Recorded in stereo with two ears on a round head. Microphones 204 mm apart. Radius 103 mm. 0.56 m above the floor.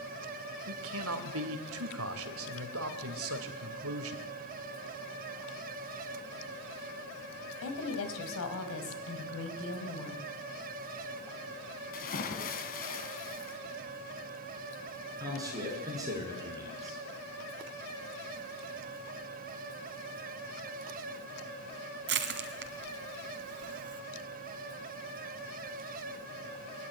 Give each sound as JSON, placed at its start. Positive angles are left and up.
{"t": 0.7, "sound": "a man speaking", "side_deg": -65, "distance_m": 2.5}
{"t": 7.6, "sound": "a woman speaking", "side_deg": 70, "distance_m": 4.5}
{"t": 11.9, "sound": "a splash", "side_deg": 40, "distance_m": 3.0}
{"t": 15.2, "sound": "a man speaking", "side_deg": -15, "distance_m": 8.5}
{"t": 22.1, "sound": "crushing", "side_deg": -55, "distance_m": 2.0}